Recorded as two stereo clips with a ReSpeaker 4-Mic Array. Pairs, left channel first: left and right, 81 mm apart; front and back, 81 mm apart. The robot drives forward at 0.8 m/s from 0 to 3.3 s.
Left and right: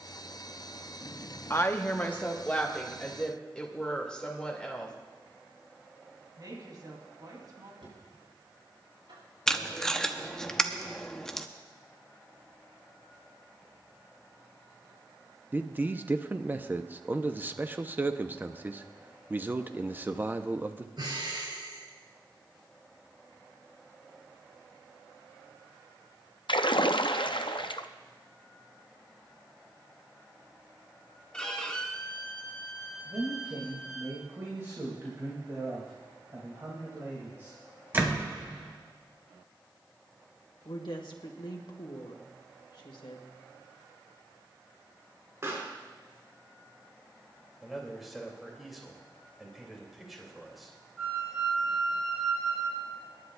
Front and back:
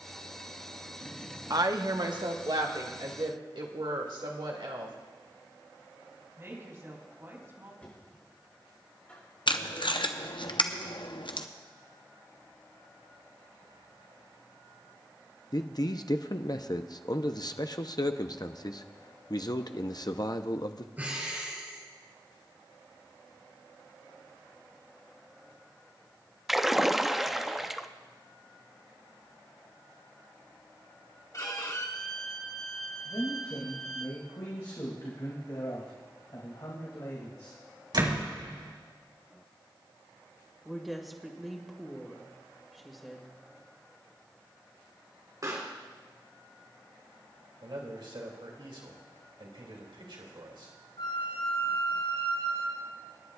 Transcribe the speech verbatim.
I hear myself laughing as if it were someone else. Make yourself quite small. Did these different methods, under the special circumstances, result in the survival of the... Then the king made Queen Iseult to drink thereof, and an hundred ladies were desperately poor, she said. Another set up her easel and painted a picture for us.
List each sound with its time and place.
1.5 s a woman speaking: 145° left, 0.9 m; by 5.0 s 170° left, 2 m
6.4 s a woman speaking: 125° right, 3 m
7.8 s knocking: 75° right, 7.5 m
9.5 s tape being pulled: 10° left, 0.7 m
15.5 s a man speaking: 25° right, 0.6 m
21.0 s breathing: 110° right, 5.5 m
26.5 s a splash: 90° left, 0.5 m
31.3 s a violin: 15° left, 1.4 m
33.0 s a man speaking: 35° right, 2 m
37.9 s a door slam: 155° right, 5 m
40.6 s a woman speaking: 90° left, 1.7 m
45.4 s a pop: 140° right, 3 m
47.6 s a man speaking: straight behind, 2.5 m
51.0 s a flute: straight ahead, 6.5 m